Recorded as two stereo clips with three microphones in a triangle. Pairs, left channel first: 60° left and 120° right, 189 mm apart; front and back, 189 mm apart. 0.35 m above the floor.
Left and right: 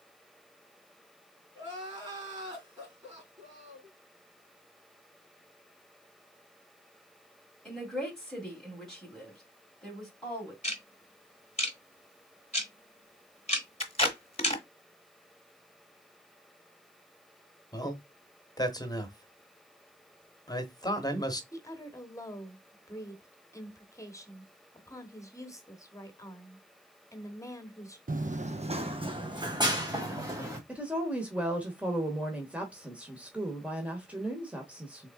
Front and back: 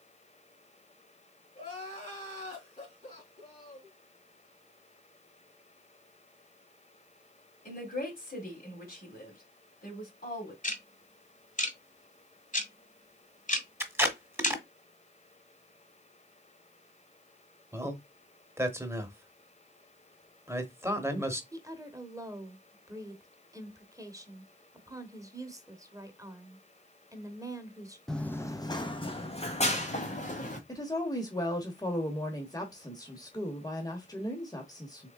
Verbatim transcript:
In the great city in which he lived, there was always Well, that's enough. I thought I must... He uttered a low, breathed imprecation upon his useless right arm, and the man whose... It is always well to follow a morning's absence from school by an afternoon's absence from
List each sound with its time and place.
1.6 s crying: 55° right, 3 m
7.7 s a woman speaking: 25° right, 2.5 m
10.6 s ticking: 20° left, 1.3 m
13.8 s tape being pulled: 105° left, 1.0 m
17.7 s a man speaking: 115° left, 1.0 m
21.5 s a woman speaking: 120° left, 0.9 m
28.1 s running footsteps: 85° right, 0.5 m; by 30.6 s 45° right, 1.6 m
30.7 s a woman speaking: 45° right, 1.0 m